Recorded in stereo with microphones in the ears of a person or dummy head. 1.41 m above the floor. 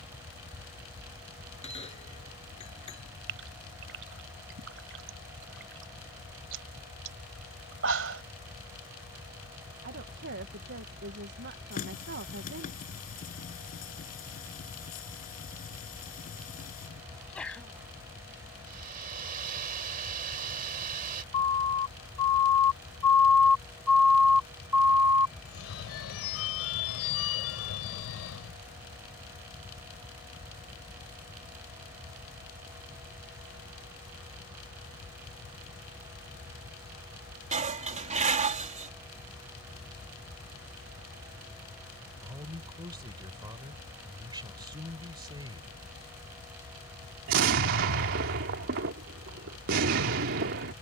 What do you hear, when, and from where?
1.6 s a bell: 35° left (ahead or behind)
3.3 s a gasp: 70° right (ahead or behind)
9.8 s a woman speaking: 55° right (ahead or behind)
11.7 s a running tap: 45° left (ahead or behind)
17.1 s a sneeze: 10° left (ahead or behind)
18.7 s a hair dryer: 50° right (ahead or behind)
21.3 s a siren: 30° left (ahead or behind); by 25.4 s 20° right (ahead or behind)
25.4 s a phone ringing: 85° left
37.5 s dishes clattering: 35° right (ahead or behind)
42.2 s a man speaking: 25° right (ahead or behind)
47.3 s an explosion: 50° right (ahead or behind)